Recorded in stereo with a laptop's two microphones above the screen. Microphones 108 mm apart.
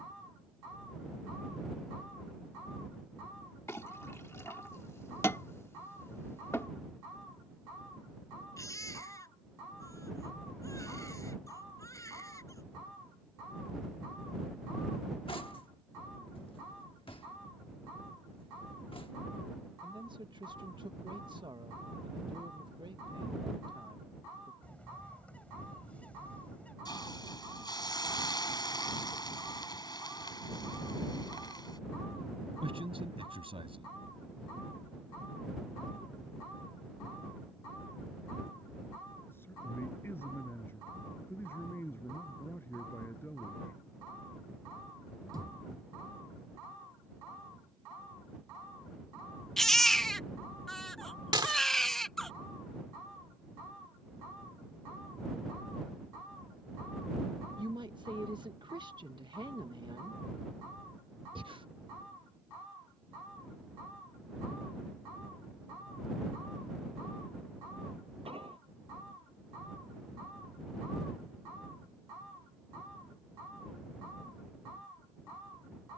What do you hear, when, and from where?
3.7 s a clink: 25° left (ahead or behind)
8.6 s a baby crying: 30° left (ahead or behind)
15.3 s cutlery clinking: 50° left (ahead or behind)
19.8 s a man speaking: 40° right (ahead or behind)
24.6 s a bird: 10° left (ahead or behind)
26.9 s a hiss: 35° left (ahead or behind)
32.6 s a man speaking: 50° right (ahead or behind)
39.3 s a man speaking: 20° left (ahead or behind)
45.3 s a thud: 30° right (ahead or behind)
49.6 s a baby crying: 5° left (ahead or behind)
51.3 s dishes clattering: 40° right (ahead or behind)
57.6 s a woman speaking: 40° right (ahead or behind)
61.4 s breathing: 45° right (ahead or behind)
68.2 s an explosion: 55° right (ahead or behind)